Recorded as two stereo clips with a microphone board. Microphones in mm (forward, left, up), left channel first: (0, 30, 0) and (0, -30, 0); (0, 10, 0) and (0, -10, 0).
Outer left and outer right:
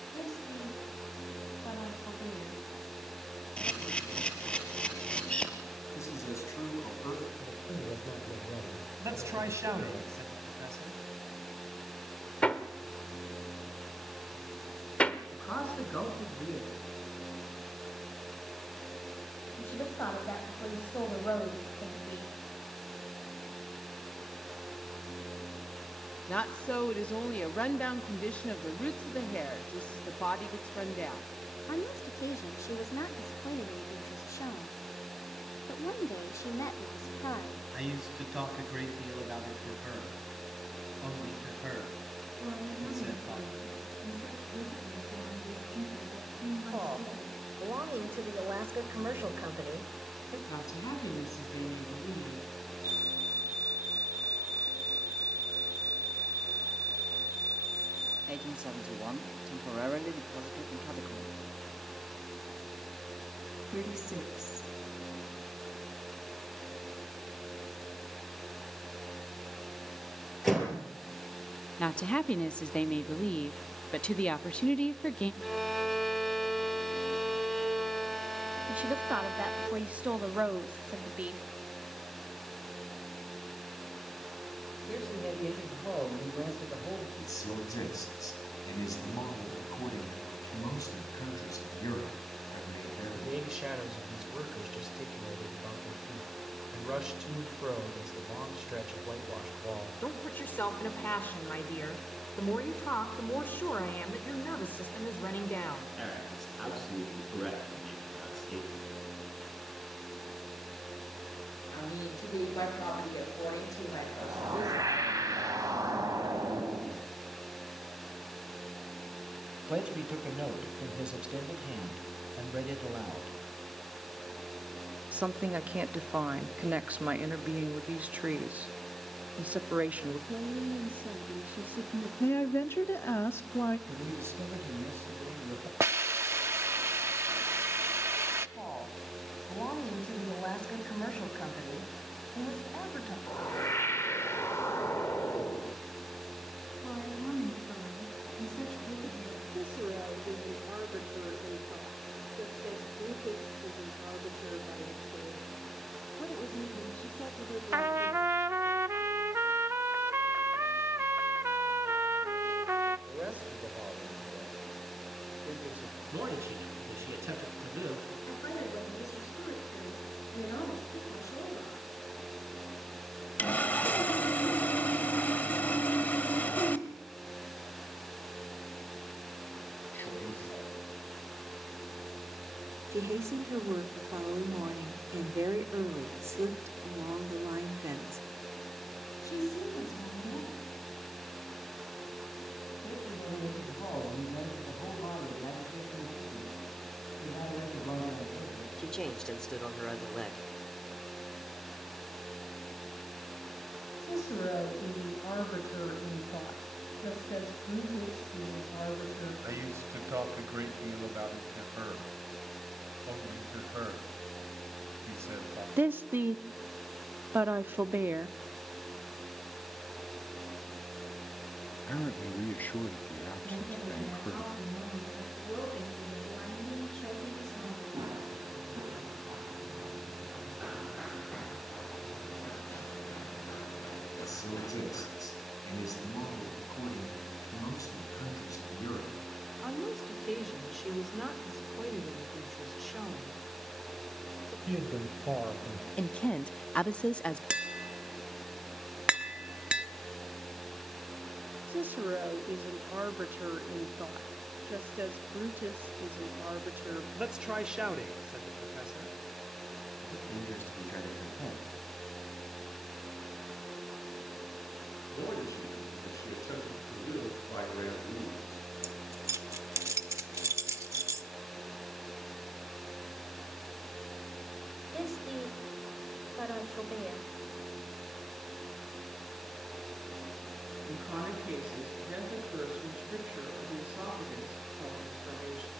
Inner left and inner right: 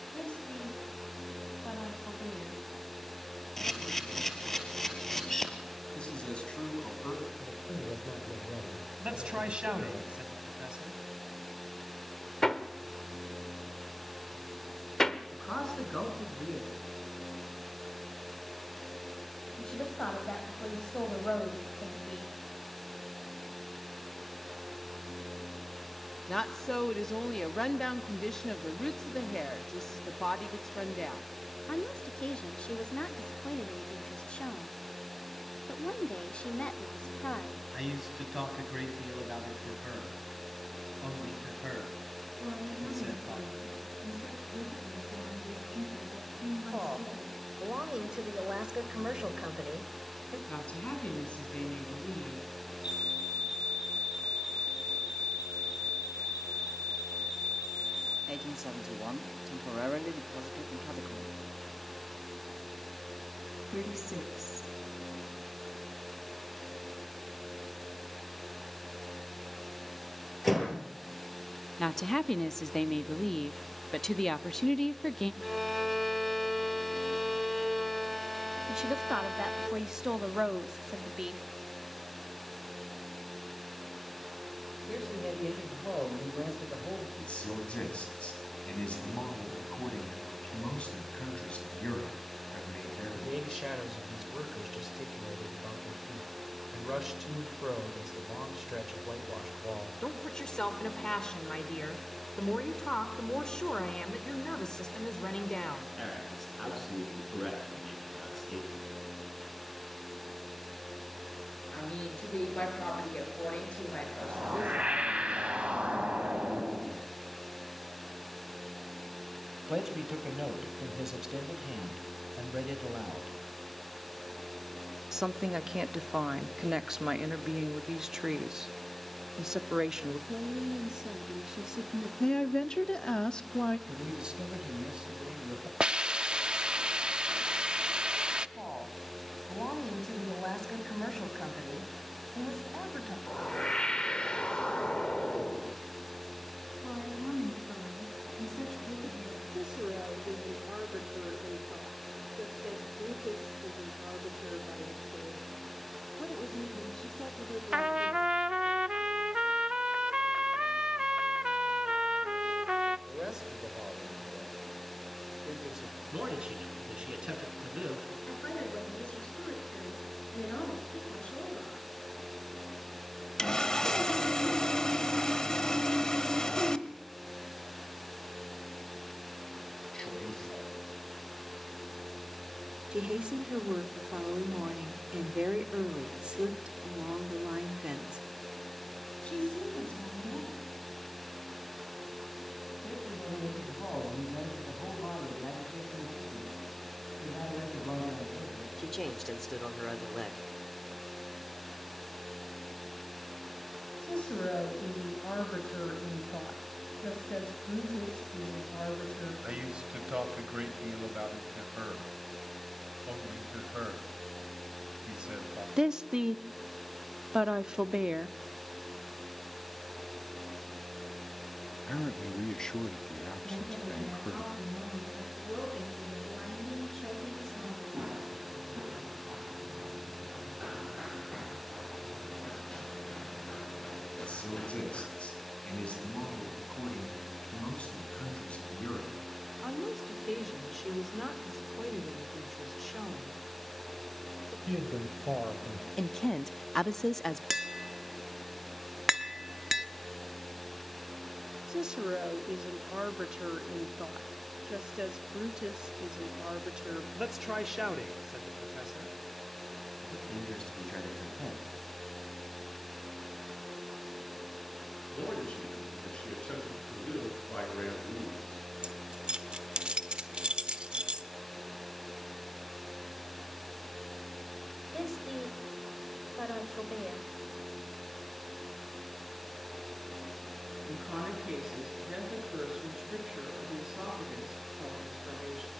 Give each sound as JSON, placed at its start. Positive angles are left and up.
{"t": 0.1, "sound": "a woman speaking", "side_deg": 75, "distance_m": 4.5}
{"t": 3.6, "sound": "a camera shutter", "side_deg": 20, "distance_m": 2.5}
{"t": 6.0, "sound": "a man speaking", "side_deg": 60, "distance_m": 5.0}
{"t": 7.4, "sound": "a man speaking", "side_deg": 65, "distance_m": 3.0}
{"t": 9.0, "sound": "a man speaking", "side_deg": -55, "distance_m": 3.5}
{"t": 12.4, "sound": "hammering", "side_deg": 20, "distance_m": 1.2}
{"t": 15.3, "sound": "a man speaking", "side_deg": 25, "distance_m": 5.5}
{"t": 19.6, "sound": "a woman speaking", "side_deg": 35, "distance_m": 3.0}
{"t": 26.3, "sound": "a woman speaking", "side_deg": 20, "distance_m": 0.8}
{"t": 31.7, "sound": "a woman speaking", "side_deg": 60, "distance_m": 1.0}
{"t": 37.7, "sound": "a man speaking", "side_deg": -10, "distance_m": 4.5}
{"t": 42.4, "sound": "a woman speaking", "side_deg": -20, "distance_m": 5.5}
{"t": 46.7, "sound": "a woman speaking", "side_deg": -45, "distance_m": 2.0}
{"t": 50.5, "sound": "a woman speaking", "side_deg": 75, "distance_m": 6.0}
{"t": 52.8, "sound": "a fire alarm", "side_deg": -45, "distance_m": 4.5}
{"t": 58.3, "sound": "a man speaking", "side_deg": -20, "distance_m": 1.0}
{"t": 63.7, "sound": "a woman speaking", "side_deg": -10, "distance_m": 4.5}
{"t": 70.4, "sound": "a door slam", "side_deg": 5, "distance_m": 8.0}
{"t": 71.8, "sound": "a woman speaking", "side_deg": 20, "distance_m": 0.6}
{"t": 75.4, "sound": "a violin", "side_deg": 0, "distance_m": 1.1}
{"t": 78.7, "sound": "a woman speaking", "side_deg": -25, "distance_m": 0.8}
{"t": 84.9, "sound": "a man speaking", "side_deg": 0, "distance_m": 3.0}
{"t": 87.2, "sound": "a man speaking", "side_deg": 75, "distance_m": 5.5}
{"t": 93.1, "sound": "a man speaking", "side_deg": -10, "distance_m": 3.0}
{"t": 100.0, "sound": "a woman speaking", "side_deg": 35, "distance_m": 1.6}
{"t": 106.0, "sound": "a man speaking", "side_deg": 0, "distance_m": 7.0}
{"t": 111.7, "sound": "a woman speaking", "side_deg": 85, "distance_m": 9.5}
{"t": 114.2, "sound": "a whoosh", "side_deg": -80, "distance_m": 4.0}
{"t": 119.7, "sound": "a man speaking", "side_deg": -15, "distance_m": 3.0}
{"t": 125.1, "sound": "a woman speaking", "side_deg": -25, "distance_m": 0.9}
{"t": 130.3, "sound": "a woman speaking", "side_deg": -30, "distance_m": 1.3}
{"t": 132.2, "sound": "a woman speaking", "side_deg": 40, "distance_m": 0.9}
{"t": 133.9, "sound": "a man speaking", "side_deg": -50, "distance_m": 3.5}
{"t": 135.8, "sound": "a hiss", "side_deg": -45, "distance_m": 0.6}
{"t": 138.6, "sound": "a woman speaking", "side_deg": 20, "distance_m": 3.5}
{"t": 143.3, "sound": "a whoosh", "side_deg": 50, "distance_m": 1.7}
{"t": 146.8, "sound": "a woman speaking", "side_deg": 10, "distance_m": 4.5}
{"t": 149.5, "sound": "a woman speaking", "side_deg": -30, "distance_m": 2.0}
{"t": 156.2, "sound": "a woman speaking", "side_deg": 30, "distance_m": 1.7}
{"t": 157.7, "sound": "a trumpet", "side_deg": -45, "distance_m": 0.7}
{"t": 163.1, "sound": "a man speaking", "side_deg": -30, "distance_m": 3.0}
{"t": 166.1, "sound": "a man speaking", "side_deg": -45, "distance_m": 7.0}
{"t": 168.3, "sound": "a woman speaking", "side_deg": 60, "distance_m": 7.0}
{"t": 173.4, "sound": "sawing", "side_deg": 30, "distance_m": 1.0}
{"t": 179.9, "sound": "a man speaking", "side_deg": 35, "distance_m": 5.0}
{"t": 182.9, "sound": "a woman speaking", "side_deg": -55, "distance_m": 1.7}
{"t": 189.2, "sound": "a woman speaking", "side_deg": 75, "distance_m": 5.0}
{"t": 192.8, "sound": "a man speaking", "side_deg": 70, "distance_m": 5.0}
{"t": 198.8, "sound": "a man speaking", "side_deg": 10, "distance_m": 1.5}
{"t": 204.0, "sound": "a woman speaking", "side_deg": 70, "distance_m": 3.0}
{"t": 209.4, "sound": "a man speaking", "side_deg": -50, "distance_m": 3.0}
{"t": 215.8, "sound": "a woman speaking", "side_deg": -35, "distance_m": 0.7}
{"t": 221.9, "sound": "a man speaking", "side_deg": 30, "distance_m": 0.6}
{"t": 223.4, "sound": "a woman speaking", "side_deg": 15, "distance_m": 10.0}
{"t": 227.9, "sound": "running footsteps", "side_deg": -55, "distance_m": 5.5}
{"t": 234.2, "sound": "a man speaking", "side_deg": 75, "distance_m": 6.5}
{"t": 239.6, "sound": "a woman speaking", "side_deg": 0, "distance_m": 2.0}
{"t": 244.7, "sound": "a man speaking", "side_deg": -10, "distance_m": 2.0}
{"t": 246.0, "sound": "a woman speaking", "side_deg": 20, "distance_m": 0.6}
{"t": 247.5, "sound": "tapping", "side_deg": -20, "distance_m": 1.2}
{"t": 251.7, "sound": "a woman speaking", "side_deg": -35, "distance_m": 0.9}
{"t": 257.1, "sound": "a man speaking", "side_deg": -15, "distance_m": 1.0}
{"t": 260.0, "sound": "a man speaking", "side_deg": 35, "distance_m": 4.5}
{"t": 265.1, "sound": "a man speaking", "side_deg": 70, "distance_m": 8.5}
{"t": 268.8, "sound": "keys jangling", "side_deg": -55, "distance_m": 1.0}
{"t": 274.9, "sound": "a woman speaking", "side_deg": -5, "distance_m": 3.0}
{"t": 280.9, "sound": "a woman speaking", "side_deg": -20, "distance_m": 10.0}